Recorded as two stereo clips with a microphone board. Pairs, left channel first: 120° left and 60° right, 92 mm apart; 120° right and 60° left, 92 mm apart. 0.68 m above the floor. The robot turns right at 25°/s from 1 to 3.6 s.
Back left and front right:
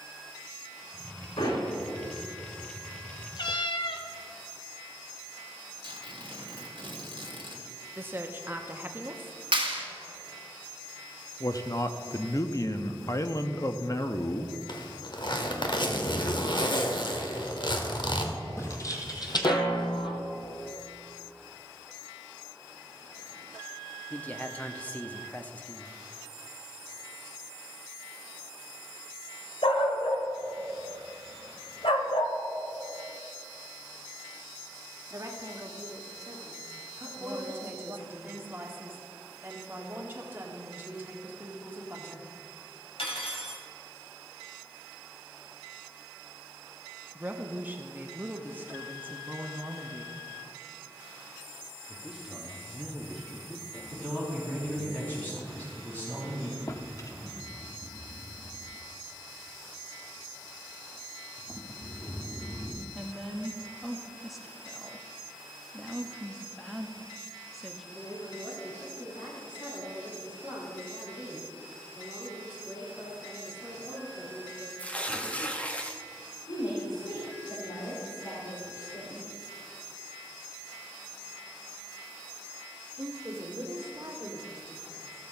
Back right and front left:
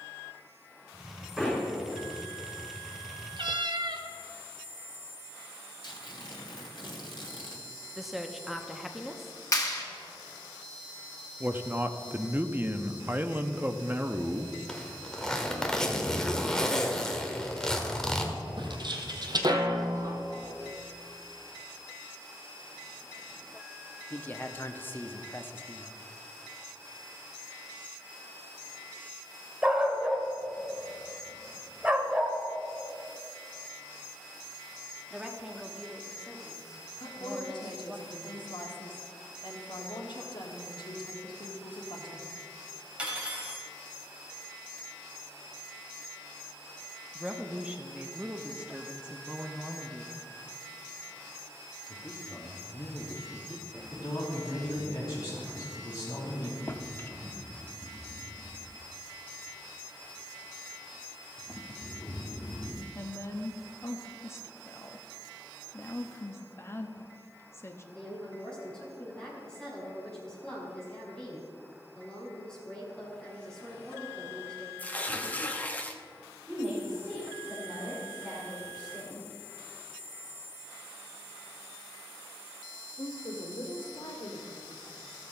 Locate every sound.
1.4 s hammering: 140° left, 4.5 m; by 1.8 s 150° left, 4.5 m
3.4 s a cat meowing: 85° left, 0.7 m; by 4.1 s 90° left, 0.7 m
5.8 s tearing paper: 90° right, 1.7 m
8.0 s a woman speaking: 25° right, 0.8 m
9.5 s a clap: 75° right, 1.5 m
11.4 s a man speaking: 115° left, 0.6 m
14.7 s a zipper: 155° left, 0.9 m
18.6 s footsteps: 65° left, 1.2 m; by 20.2 s 110° left, 1.4 m
24.1 s a man speaking: 175° right, 0.7 m
29.6 s a dog barking: 135° left, 1.2 m
35.1 s a woman speaking: 20° right, 1.3 m
37.0 s a woman speaking: 125° right, 1.6 m
43.0 s cutlery clinking: 135° left, 1.8 m
47.1 s a woman speaking: 10° right, 0.7 m
51.9 s a man speaking: 140° right, 1.3 m
53.9 s a man speaking: 170° right, 4.5 m
56.7 s a drawer: 175° left, 0.7 m
63.0 s a woman speaking: 150° right, 0.9 m
67.9 s a woman speaking: 160° left, 4.5 m
74.8 s tearing paper: 175° right, 0.8 m
76.5 s a woman speaking: 140° left, 2.5 m
83.0 s a woman speaking: 115° right, 1.9 m